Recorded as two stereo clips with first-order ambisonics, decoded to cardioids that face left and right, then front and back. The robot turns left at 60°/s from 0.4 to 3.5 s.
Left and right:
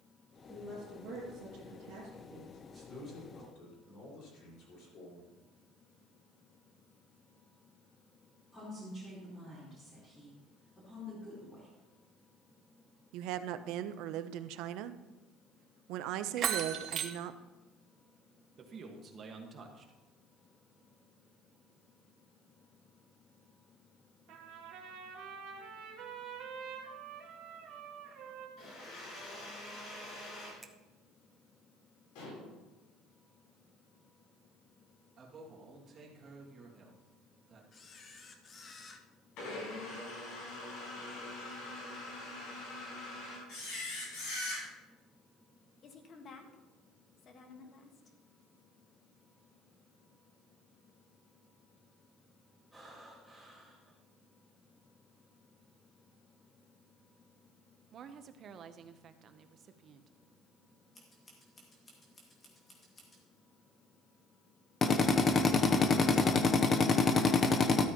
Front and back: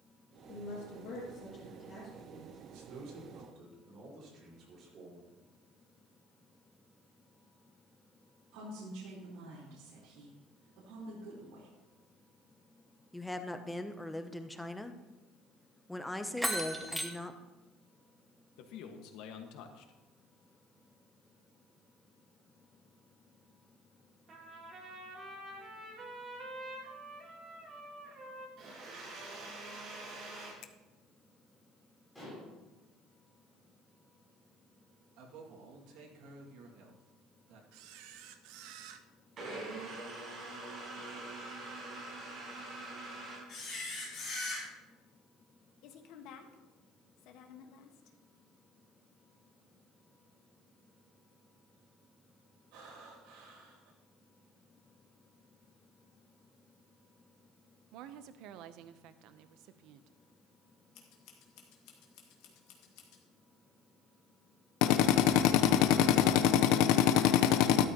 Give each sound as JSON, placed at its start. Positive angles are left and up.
{"t": 0.5, "sound": "a woman speaking", "azimuth_deg": -10, "distance_m": 6.5}
{"t": 2.7, "sound": "a man speaking", "azimuth_deg": 180, "distance_m": 5.0}
{"t": 8.5, "sound": "a woman speaking", "azimuth_deg": 165, "distance_m": 4.0}
{"t": 13.1, "sound": "a woman speaking", "azimuth_deg": -85, "distance_m": 0.6}
{"t": 16.4, "sound": "a bell", "azimuth_deg": -95, "distance_m": 0.9}
{"t": 18.6, "sound": "a man speaking", "azimuth_deg": -25, "distance_m": 1.5}
{"t": 24.3, "sound": "a trumpet", "azimuth_deg": -125, "distance_m": 2.0}
{"t": 28.6, "sound": "a blender", "azimuth_deg": 130, "distance_m": 4.0}
{"t": 30.6, "sound": "a finger snap", "azimuth_deg": -10, "distance_m": 0.7}
{"t": 32.1, "sound": "dishes clattering", "azimuth_deg": 85, "distance_m": 6.0}
{"t": 35.2, "sound": "a man speaking", "azimuth_deg": -155, "distance_m": 2.0}
{"t": 37.7, "sound": "a camera shutter", "azimuth_deg": 160, "distance_m": 0.8}
{"t": 39.4, "sound": "a blender", "azimuth_deg": 120, "distance_m": 4.0}
{"t": 43.5, "sound": "a camera shutter", "azimuth_deg": 55, "distance_m": 6.5}
{"t": 45.8, "sound": "a woman speaking", "azimuth_deg": 30, "distance_m": 1.4}
{"t": 52.7, "sound": "breathing", "azimuth_deg": 180, "distance_m": 4.0}
{"t": 57.9, "sound": "a woman speaking", "azimuth_deg": -150, "distance_m": 0.7}
{"t": 61.0, "sound": "scissors", "azimuth_deg": 15, "distance_m": 2.0}
{"t": 64.8, "sound": "a drill", "azimuth_deg": 20, "distance_m": 0.7}